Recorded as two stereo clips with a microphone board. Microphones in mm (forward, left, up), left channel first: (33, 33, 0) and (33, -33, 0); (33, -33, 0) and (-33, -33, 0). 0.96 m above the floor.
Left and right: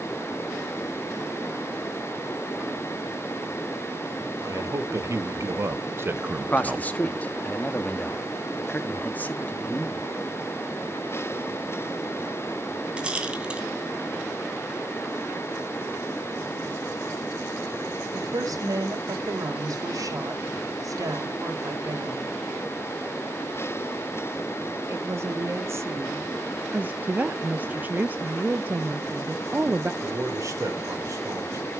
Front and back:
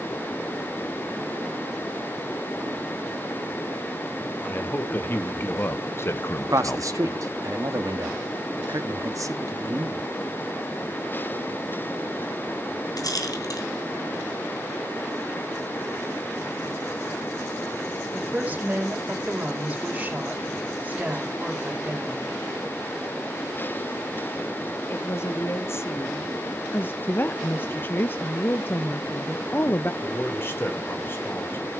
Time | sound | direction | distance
4.4 | a man speaking | 60° right | 2.5 m
6.5 | a man speaking | 155° left | 1.7 m
13.0 | a rattle | 15° right | 3 m
18.1 | a woman speaking | 110° right | 4.5 m
24.9 | a woman speaking | 45° right | 1.6 m
26.7 | a woman speaking | 40° right | 0.8 m
30.0 | a man speaking | 55° right | 3.5 m